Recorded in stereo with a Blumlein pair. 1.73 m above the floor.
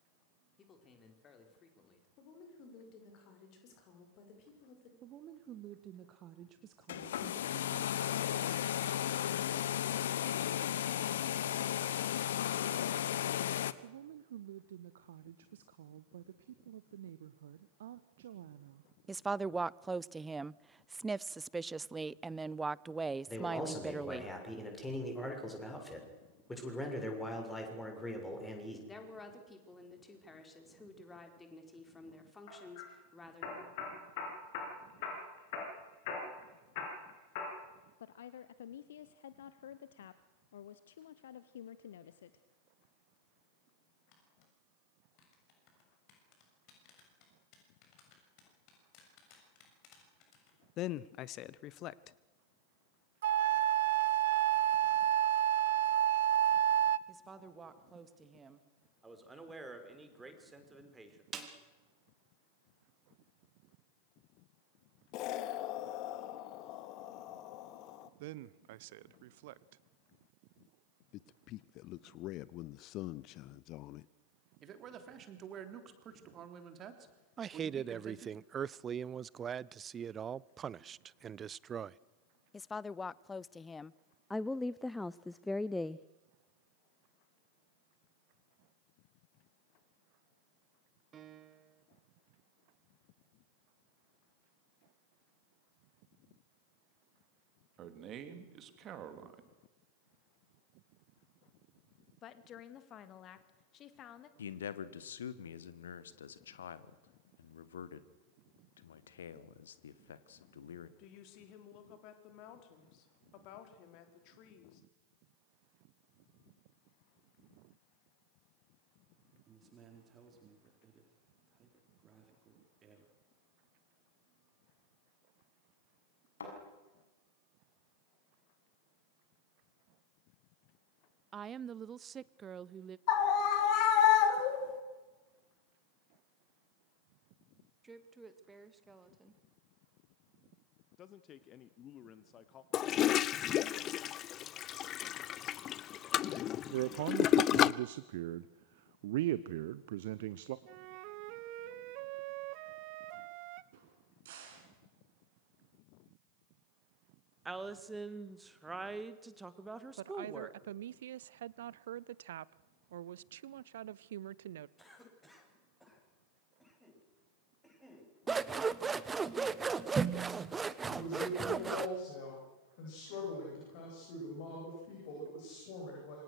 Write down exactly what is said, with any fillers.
People came in fairly frequently. The woman who lived in the cottage was called by the people of the... The woman who lived in the cottage was called... The woman who lived in the cottage was called by the people of the neighborhood Aunt Joanna. His father walked close to him, sniffed suspiciously, and then walked away, they smiling bitterly. They were also quite happy in obtaining the articles of outfit, which would render their wild life more agreeable and easy. There were other people in the two parishes who derived dignity from their functions rather than... But either Epimetheus had not heard the tap, or was too much out of humor to notice it. Then, I said, reflect. His father walked close to him. I was unaware of any great sense of impatience. Then, I said, reflect. It's a peak that looks red when the sun shines on it. If it were the fashion to wear nooks perched upon women's hats, I hated everything earthly and was glad to see it all punished and destroyed. His father walked close to him. I will leave the house this very day. Her name is Caroline. But during the final act, she found that he endeavored to soothe me as a nurse does a child, and reverted to my tale as the effects of delirium. Do you see him look up at the mountains, about him at the trees? And this man tells me that it is typographical error. I am the little sick girl who lived... Stripped to its bare skeleton. Doesn't take any Ulleran psychology. Thereupon the creature disappeared, reappeared, presenting sl- Allison tried to talk about her schoolwork. But either Epimetheus had not heard the tap, or was too much out of humor to note. I was in the wholesale and struggling to pass through the mob of people that was swarming like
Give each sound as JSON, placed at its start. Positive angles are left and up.
{"t": 0.6, "sound": "a man speaking", "azimuth_deg": 25, "distance_m": 4.5}
{"t": 2.2, "sound": "a woman speaking", "azimuth_deg": 40, "distance_m": 6.0}
{"t": 5.0, "sound": "a woman speaking", "azimuth_deg": -30, "distance_m": 1.7}
{"t": 6.9, "sound": "a hair dryer", "azimuth_deg": 60, "distance_m": 1.0}
{"t": 13.8, "sound": "a woman speaking", "azimuth_deg": -60, "distance_m": 1.0}
{"t": 19.1, "sound": "a woman speaking", "azimuth_deg": -10, "distance_m": 0.5}
{"t": 23.3, "sound": "a man speaking", "azimuth_deg": 10, "distance_m": 7.0}
{"t": 28.9, "sound": "a woman speaking", "azimuth_deg": 15, "distance_m": 4.5}
{"t": 32.5, "sound": "hammering", "azimuth_deg": 50, "distance_m": 7.0}
{"t": 38.0, "sound": "a woman speaking", "azimuth_deg": 60, "distance_m": 1.0}
{"t": 44.1, "sound": "tapping", "azimuth_deg": 40, "distance_m": 7.0}
{"t": 50.8, "sound": "a man speaking", "azimuth_deg": 35, "distance_m": 0.7}
{"t": 53.2, "sound": "a flute", "azimuth_deg": -60, "distance_m": 0.8}
{"t": 57.1, "sound": "a woman speaking", "azimuth_deg": -15, "distance_m": 2.0}
{"t": 59.0, "sound": "a man speaking", "azimuth_deg": -10, "distance_m": 4.5}
{"t": 61.3, "sound": "a snare drum", "azimuth_deg": -20, "distance_m": 3.5}
{"t": 65.1, "sound": "an explosion", "azimuth_deg": 40, "distance_m": 1.4}
{"t": 68.2, "sound": "a man speaking", "azimuth_deg": -50, "distance_m": 0.9}
{"t": 71.1, "sound": "a man speaking", "azimuth_deg": 40, "distance_m": 0.5}
{"t": 74.6, "sound": "a man speaking", "azimuth_deg": -30, "distance_m": 3.5}
{"t": 77.4, "sound": "a man speaking", "azimuth_deg": -20, "distance_m": 0.6}
{"t": 82.5, "sound": "a woman speaking", "azimuth_deg": 15, "distance_m": 0.6}
{"t": 84.3, "sound": "a woman speaking", "azimuth_deg": 10, "distance_m": 0.5}
{"t": 91.1, "sound": "a piano", "azimuth_deg": -25, "distance_m": 1.8}
{"t": 97.8, "sound": "a man speaking", "azimuth_deg": -30, "distance_m": 3.0}
{"t": 102.2, "sound": "a woman speaking", "azimuth_deg": 30, "distance_m": 2.0}
{"t": 104.4, "sound": "a man speaking", "azimuth_deg": 65, "distance_m": 1.6}
{"t": 111.0, "sound": "a woman speaking", "azimuth_deg": 45, "distance_m": 3.5}
{"t": 119.5, "sound": "a man speaking", "azimuth_deg": -25, "distance_m": 4.5}
{"t": 126.4, "sound": "a thud", "azimuth_deg": 65, "distance_m": 6.5}
{"t": 131.3, "sound": "a woman speaking", "azimuth_deg": -25, "distance_m": 0.5}
{"t": 133.1, "sound": "a scream", "azimuth_deg": 40, "distance_m": 4.5}
{"t": 137.8, "sound": "a woman speaking", "azimuth_deg": -10, "distance_m": 2.5}
{"t": 141.0, "sound": "a man speaking", "azimuth_deg": 30, "distance_m": 1.1}
{"t": 142.7, "sound": "a toilet flushing", "azimuth_deg": 30, "distance_m": 0.6}
{"t": 146.7, "sound": "a man speaking", "azimuth_deg": -55, "distance_m": 0.8}
{"t": 150.7, "sound": "a flute", "azimuth_deg": -45, "distance_m": 0.8}
{"t": 153.7, "sound": "a crack", "azimuth_deg": -55, "distance_m": 4.5}
{"t": 157.4, "sound": "a woman speaking", "azimuth_deg": -10, "distance_m": 2.0}
{"t": 160.0, "sound": "a woman speaking", "azimuth_deg": -60, "distance_m": 0.7}
{"t": 164.8, "sound": "a cough", "azimuth_deg": 5, "distance_m": 9.5}
{"t": 168.3, "sound": "scissors", "azimuth_deg": -15, "distance_m": 1.2}
{"t": 170.9, "sound": "a woman speaking", "azimuth_deg": 50, "distance_m": 9.0}